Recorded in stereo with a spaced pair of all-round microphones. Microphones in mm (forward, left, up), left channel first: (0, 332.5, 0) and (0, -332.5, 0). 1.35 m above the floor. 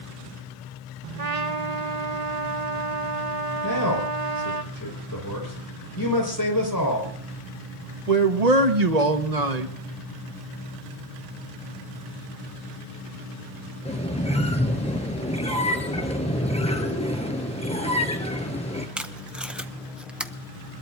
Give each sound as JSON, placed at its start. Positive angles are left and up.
{"t": 1.2, "sound": "a trumpet", "side_deg": -70, "distance_m": 1.3}
{"t": 3.6, "sound": "a man speaking", "side_deg": 30, "distance_m": 5.5}
{"t": 8.1, "sound": "a man speaking", "side_deg": -75, "distance_m": 1.6}
{"t": 13.8, "sound": "a squeak", "side_deg": 10, "distance_m": 1.6}
{"t": 19.0, "sound": "tape being pulled", "side_deg": 0, "distance_m": 0.7}